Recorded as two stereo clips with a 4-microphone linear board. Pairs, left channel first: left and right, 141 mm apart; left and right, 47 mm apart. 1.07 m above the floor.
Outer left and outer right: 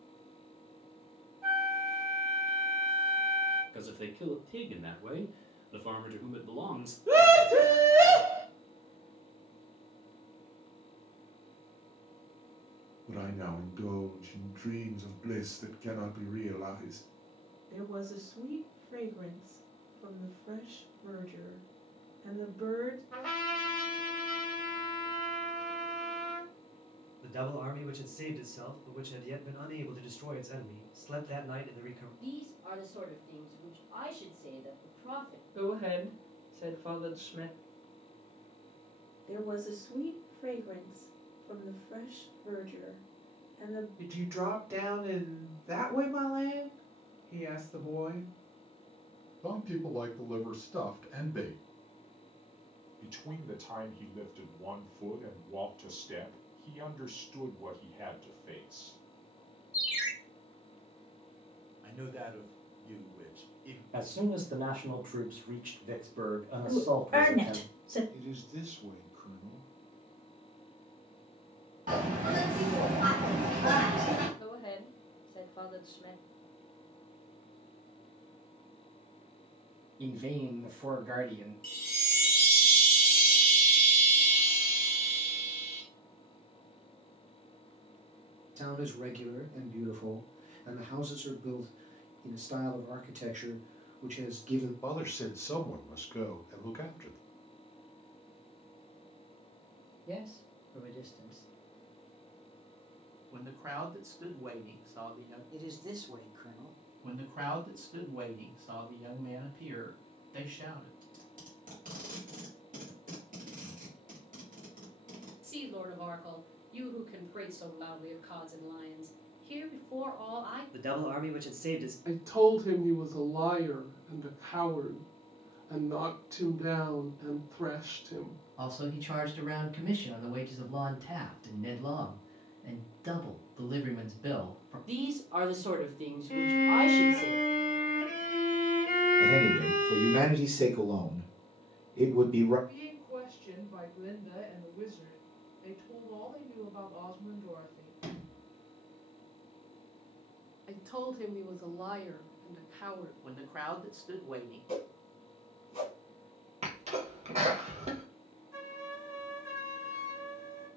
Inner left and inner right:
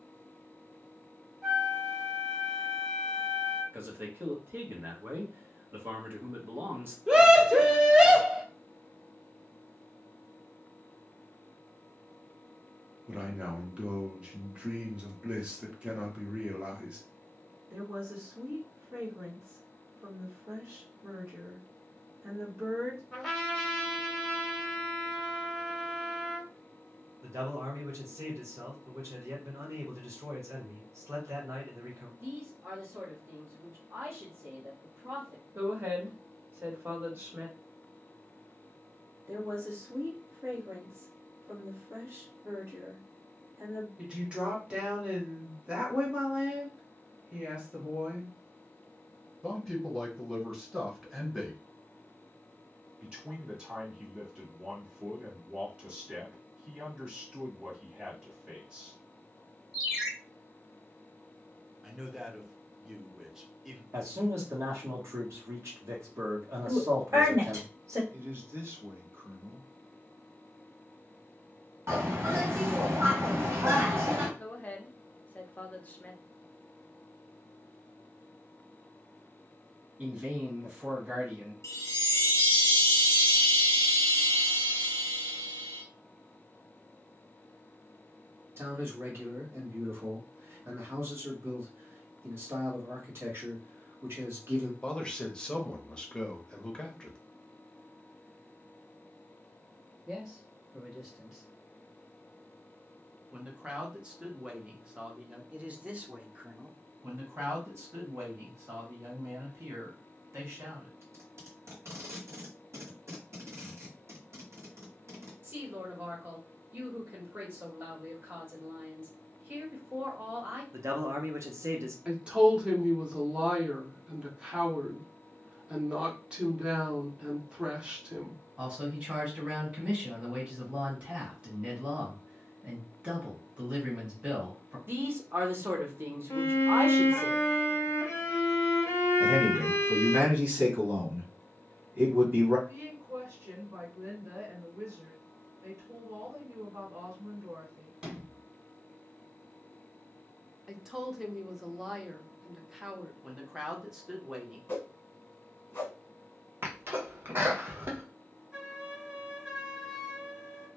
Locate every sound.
1.4 s a flute: 5° right (ahead or behind), 1.0 m
3.7 s a man speaking: 45° right (ahead or behind), 0.8 m
7.1 s a scream: 15° right (ahead or behind), 0.6 m
13.1 s a man speaking: 20° right (ahead or behind), 0.9 m
17.7 s a woman speaking: 45° right (ahead or behind), 1.0 m
23.1 s a trumpet: centre (ahead or behind), 1.0 m
27.2 s a man speaking: 70° right (ahead or behind), 1.3 m
32.2 s a man speaking: 65° right (ahead or behind), 1.1 m
35.5 s a woman speaking: 50° right (ahead or behind), 1.1 m
39.3 s a woman speaking: 60° right (ahead or behind), 1.3 m
44.0 s a woman speaking: 15° right (ahead or behind), 1.2 m
49.4 s a man speaking: centre (ahead or behind), 1.0 m
53.0 s a man speaking: 25° right (ahead or behind), 1.4 m
59.7 s a ringtone: 5° right (ahead or behind), 1.0 m
61.8 s a man speaking: 10° right (ahead or behind), 0.6 m
63.9 s a man speaking: 65° right (ahead or behind), 1.0 m
66.7 s a woman speaking: 85° right, 1.2 m
68.1 s a man speaking: 50° right (ahead or behind), 0.7 m
71.9 s a bird: 65° right (ahead or behind), 1.6 m
74.4 s a woman speaking: 30° left (ahead or behind), 0.5 m
80.0 s a man speaking: 25° right (ahead or behind), 1.5 m
81.6 s a chime: 75° left (ahead or behind), 0.6 m
88.6 s a man speaking: 50° right (ahead or behind), 1.2 m
94.8 s a man speaking: 15° left (ahead or behind), 0.7 m
100.1 s a man speaking: 5° right (ahead or behind), 0.7 m
103.3 s a man speaking: 20° right (ahead or behind), 0.8 m
105.5 s a man speaking: 25° right (ahead or behind), 0.7 m
107.0 s a man speaking: 65° right (ahead or behind), 1.5 m
111.0 s tape being pulled: 65° right (ahead or behind), 1.0 m
115.4 s a woman speaking: 40° right (ahead or behind), 1.1 m
120.7 s a man speaking: 70° right (ahead or behind), 0.7 m
122.0 s a woman speaking: 20° right (ahead or behind), 0.8 m
128.6 s a man speaking: 20° right (ahead or behind), 1.4 m
134.9 s a man speaking: 50° right (ahead or behind), 0.7 m
136.3 s a violin: 60° left (ahead or behind), 0.6 m
139.2 s a man speaking: 35° right (ahead or behind), 1.4 m
142.7 s a woman speaking: 70° right (ahead or behind), 1.4 m
148.0 s a sliding door: 20° right (ahead or behind), 1.5 m
150.7 s a woman speaking: 10° right (ahead or behind), 0.6 m
153.2 s a man speaking: 10° right (ahead or behind), 0.7 m
154.7 s a whoosh: 40° left (ahead or behind), 1.2 m
156.6 s a sneeze: 45° right (ahead or behind), 0.5 m
158.5 s a flute: 15° right (ahead or behind), 0.6 m